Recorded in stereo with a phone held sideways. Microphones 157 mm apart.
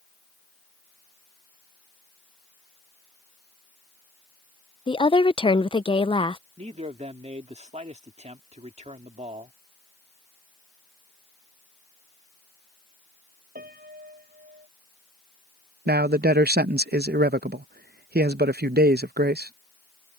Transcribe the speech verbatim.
The other returned with a gay laugh. Neither of them made the slightest attempt to return the ball. Now the debtor's sentence is irrevocable. He has but a few days of grace.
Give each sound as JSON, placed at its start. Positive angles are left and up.
{"t": 4.9, "sound": "a woman speaking", "side_deg": 35}
{"t": 6.6, "sound": "a man speaking", "side_deg": -45}
{"t": 13.6, "sound": "a piano", "side_deg": -70}
{"t": 15.9, "sound": "a man speaking", "side_deg": -80}